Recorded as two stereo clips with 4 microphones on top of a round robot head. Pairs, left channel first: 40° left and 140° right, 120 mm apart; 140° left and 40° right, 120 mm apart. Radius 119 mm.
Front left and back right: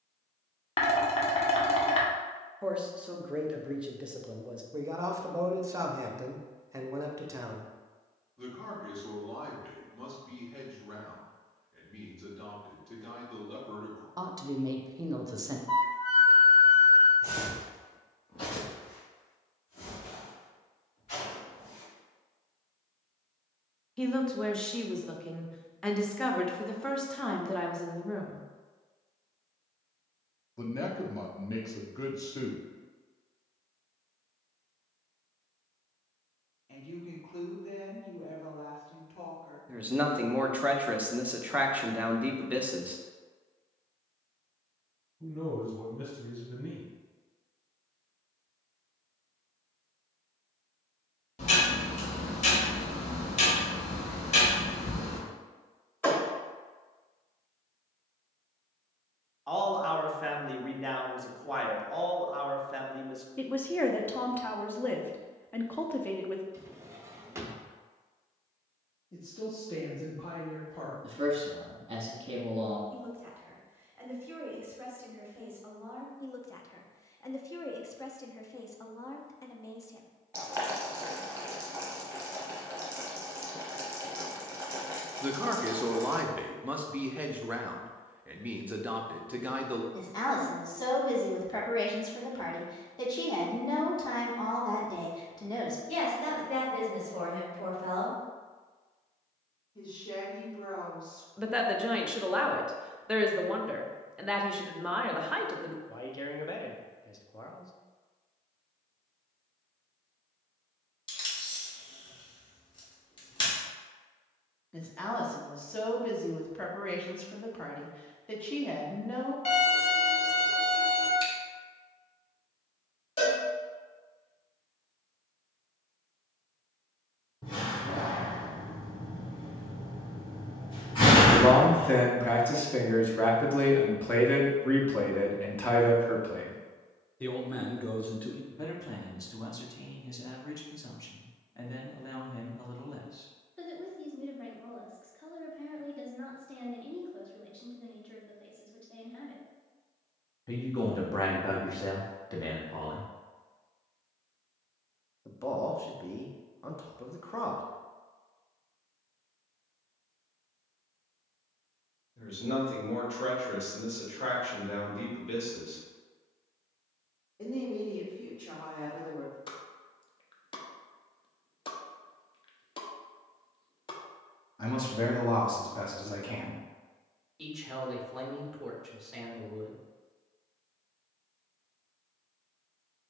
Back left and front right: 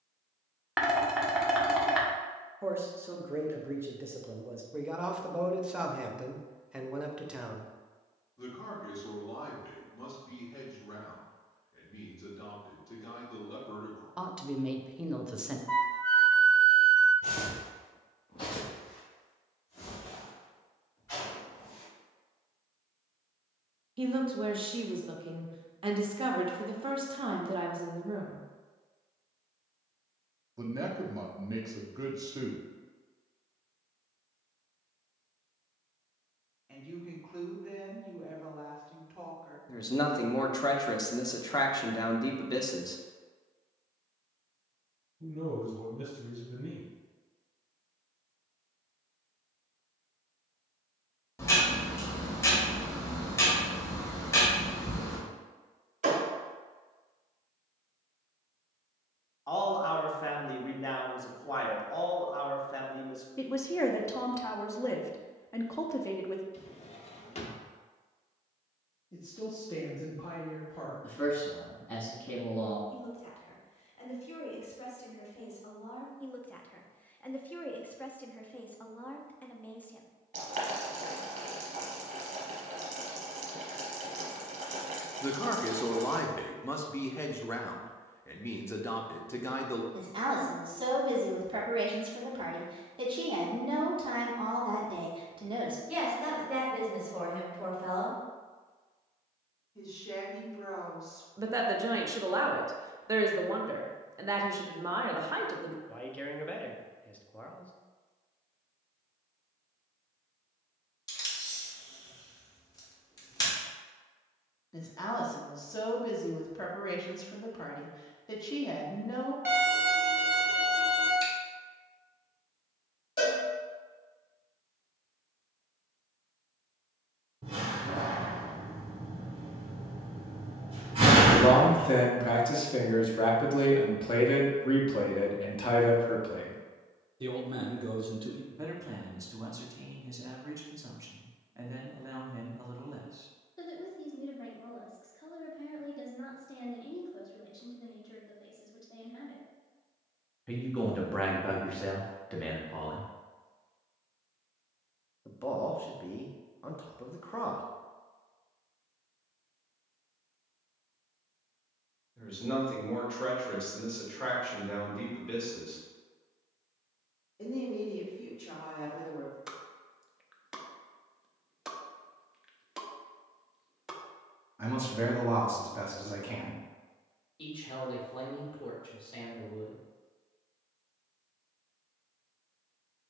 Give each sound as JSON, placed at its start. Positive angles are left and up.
{"t": 0.8, "sound": "dishes clattering", "azimuth_deg": 40, "distance_m": 1.0}
{"t": 2.6, "sound": "a man speaking", "azimuth_deg": -70, "distance_m": 0.8}
{"t": 4.7, "sound": "a man speaking", "azimuth_deg": -115, "distance_m": 0.7}
{"t": 8.4, "sound": "a man speaking", "azimuth_deg": 125, "distance_m": 1.3}
{"t": 14.2, "sound": "a woman speaking", "azimuth_deg": -120, "distance_m": 0.7}
{"t": 15.7, "sound": "a flute", "azimuth_deg": 70, "distance_m": 1.6}
{"t": 17.2, "sound": "footsteps", "azimuth_deg": 160, "distance_m": 0.6}
{"t": 24.0, "sound": "a woman speaking", "azimuth_deg": -40, "distance_m": 0.8}
{"t": 30.6, "sound": "a man speaking", "azimuth_deg": 0, "distance_m": 0.9}
{"t": 36.7, "sound": "a woman speaking", "azimuth_deg": 40, "distance_m": 1.5}
{"t": 39.7, "sound": "a man speaking", "azimuth_deg": 155, "distance_m": 0.7}
{"t": 45.2, "sound": "a man speaking", "azimuth_deg": -40, "distance_m": 1.8}
{"t": 51.4, "sound": "ticking", "azimuth_deg": 70, "distance_m": 1.0}
{"t": 56.0, "sound": "a thud", "azimuth_deg": -35, "distance_m": 1.3}
{"t": 59.5, "sound": "a man speaking", "azimuth_deg": 130, "distance_m": 1.1}
{"t": 63.4, "sound": "a woman speaking", "azimuth_deg": 100, "distance_m": 0.7}
{"t": 66.5, "sound": "a drawer", "azimuth_deg": 155, "distance_m": 0.7}
{"t": 69.1, "sound": "a woman speaking", "azimuth_deg": 90, "distance_m": 1.2}
{"t": 71.0, "sound": "a man speaking", "azimuth_deg": -160, "distance_m": 1.1}
{"t": 72.9, "sound": "a woman speaking", "azimuth_deg": 150, "distance_m": 1.3}
{"t": 76.2, "sound": "a woman speaking", "azimuth_deg": 75, "distance_m": 0.8}
{"t": 80.3, "sound": "boiling", "azimuth_deg": -70, "distance_m": 0.8}
{"t": 85.2, "sound": "a man speaking", "azimuth_deg": 170, "distance_m": 0.7}
{"t": 89.9, "sound": "a woman speaking", "azimuth_deg": -10, "distance_m": 1.3}
{"t": 95.9, "sound": "a woman speaking", "azimuth_deg": 35, "distance_m": 2.0}
{"t": 99.8, "sound": "a woman speaking", "azimuth_deg": 85, "distance_m": 1.8}
{"t": 101.4, "sound": "a woman speaking", "azimuth_deg": -65, "distance_m": 0.8}
{"t": 105.9, "sound": "a man speaking", "azimuth_deg": 70, "distance_m": 0.7}
{"t": 111.1, "sound": "tape being pulled", "azimuth_deg": 85, "distance_m": 1.5}
{"t": 114.7, "sound": "a woman speaking", "azimuth_deg": 115, "distance_m": 1.1}
{"t": 119.5, "sound": "a violin", "azimuth_deg": 30, "distance_m": 1.3}
{"t": 121.2, "sound": "chewing", "azimuth_deg": 85, "distance_m": 1.2}
{"t": 123.2, "sound": "a cowbell", "azimuth_deg": 85, "distance_m": 1.9}
{"t": 127.4, "sound": "a door slam", "azimuth_deg": 0, "distance_m": 1.8}
{"t": 131.3, "sound": "a man speaking", "azimuth_deg": 110, "distance_m": 1.0}
{"t": 137.2, "sound": "a man speaking", "azimuth_deg": -30, "distance_m": 0.9}
{"t": 138.5, "sound": "a man speaking", "azimuth_deg": 0, "distance_m": 1.1}
{"t": 143.6, "sound": "a woman speaking", "azimuth_deg": 115, "distance_m": 1.4}
{"t": 150.5, "sound": "a man speaking", "azimuth_deg": 65, "distance_m": 0.8}
{"t": 155.2, "sound": "a man speaking", "azimuth_deg": 85, "distance_m": 0.7}
{"t": 162.2, "sound": "a man speaking", "azimuth_deg": 55, "distance_m": 1.8}
{"t": 167.4, "sound": "a woman speaking", "azimuth_deg": 95, "distance_m": 1.6}
{"t": 169.5, "sound": "a pop", "azimuth_deg": 40, "distance_m": 0.8}
{"t": 174.6, "sound": "a man speaking", "azimuth_deg": 20, "distance_m": 1.2}
{"t": 177.4, "sound": "a man speaking", "azimuth_deg": 135, "distance_m": 1.4}